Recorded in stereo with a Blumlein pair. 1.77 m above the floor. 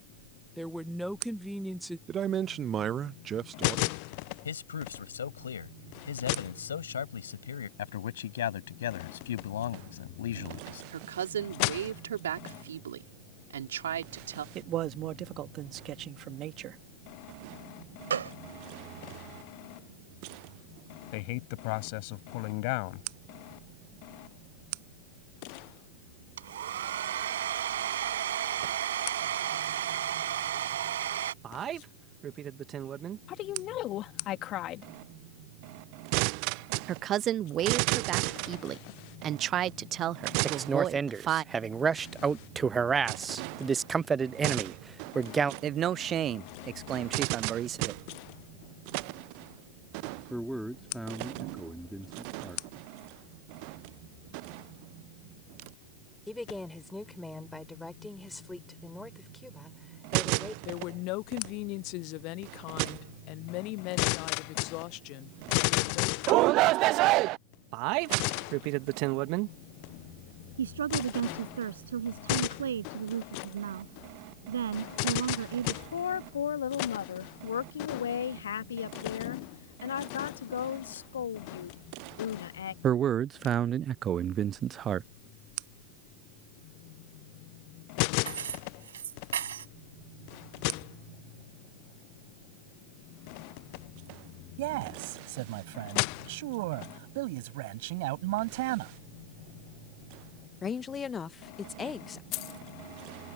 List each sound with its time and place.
0.6 s a woman speaking: straight ahead
2.1 s a man speaking: 25° right
4.5 s a man speaking: 70° left
7.8 s a man speaking: 60° left
10.9 s a woman speaking: 65° right
14.6 s a man speaking: 35° right
18.1 s a gunshot: 70° right
21.1 s a man speaking: 45° left
26.4 s a hair dryer: 60° right
31.4 s a man speaking: 25° right
33.3 s a woman speaking: 35° left
36.9 s a woman speaking: 30° right
40.4 s a man speaking: 15° right
45.6 s a man speaking: 30° right
50.3 s a man speaking: straight ahead
56.3 s a woman speaking: 5° left
60.6 s a woman speaking: 40° left
66.3 s a shout: 40° right
67.7 s a man speaking: 45° right
70.6 s a woman speaking: 65° right
75.9 s a woman speaking: 65° left
82.8 s a man speaking: 25° right
88.2 s keys jangling: 65° right
94.6 s a man speaking: 50° right
100.6 s a woman speaking: 20° left
102.3 s keys jangling: 40° left